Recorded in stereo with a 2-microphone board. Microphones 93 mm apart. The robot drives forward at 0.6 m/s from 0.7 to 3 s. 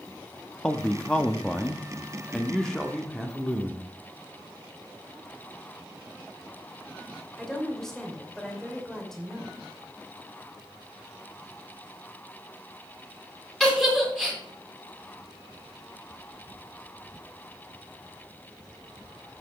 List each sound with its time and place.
0.6 s a man speaking: 10° left (ahead or behind), 0.8 m; by 3.9 s 5° left (ahead or behind), 1.3 m
7.4 s a woman speaking: 5° left (ahead or behind), 2.5 m
13.6 s a giggle: 5° left (ahead or behind), 4 m